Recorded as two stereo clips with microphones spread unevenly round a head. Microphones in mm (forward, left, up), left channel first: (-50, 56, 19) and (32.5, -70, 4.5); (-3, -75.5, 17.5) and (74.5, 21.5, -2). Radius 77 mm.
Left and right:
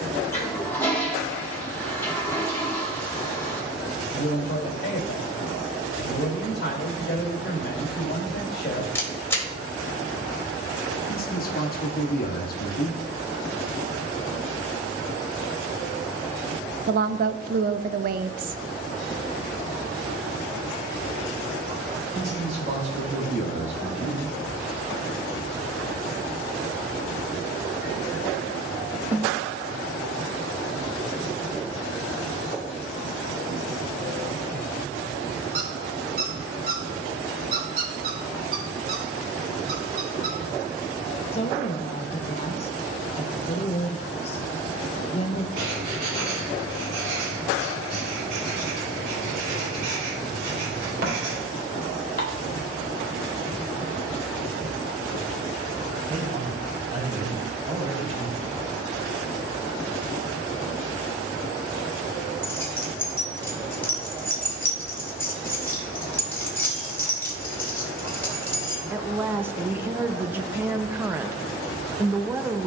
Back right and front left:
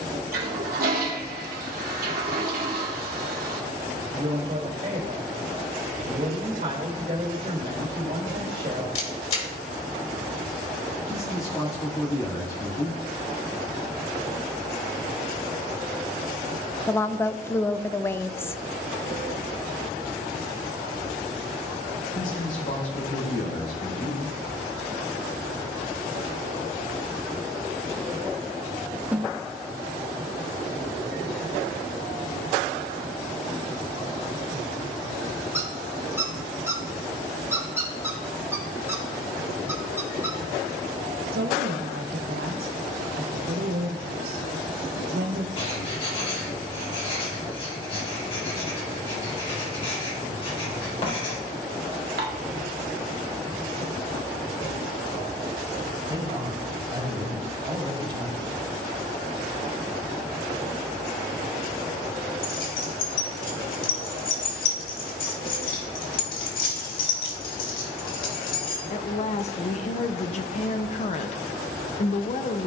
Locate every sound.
0.3 s a toilet flushing: 50° left, 1.6 m
4.1 s a man speaking: 95° left, 2.5 m
8.9 s a camera shutter: 165° right, 1.4 m
11.1 s a man speaking: 155° left, 1.5 m
16.9 s a woman speaking: 55° right, 0.6 m
22.1 s a man speaking: 105° right, 3.5 m
29.1 s a snare drum: straight ahead, 0.6 m
35.5 s a squeak: 20° right, 2.5 m
41.3 s a woman speaking: 65° left, 0.6 m
45.6 s writing: 80° right, 4 m
52.2 s dishes clattering: 80° left, 1.5 m
56.1 s a man speaking: straight ahead, 3.5 m
62.4 s keys jangling: 160° right, 2 m
68.9 s a woman speaking: 120° right, 0.6 m